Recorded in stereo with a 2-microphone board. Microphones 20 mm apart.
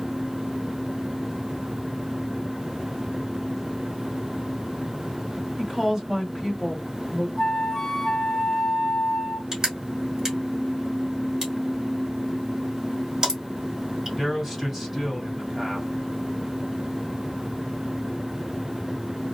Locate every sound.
5.6 s a woman speaking: 35° right (ahead or behind), 1.4 m
7.4 s a flute: 30° left (ahead or behind), 0.8 m
9.5 s crushing: 35° right (ahead or behind), 1.7 m
14.2 s a man speaking: 20° right (ahead or behind), 1.6 m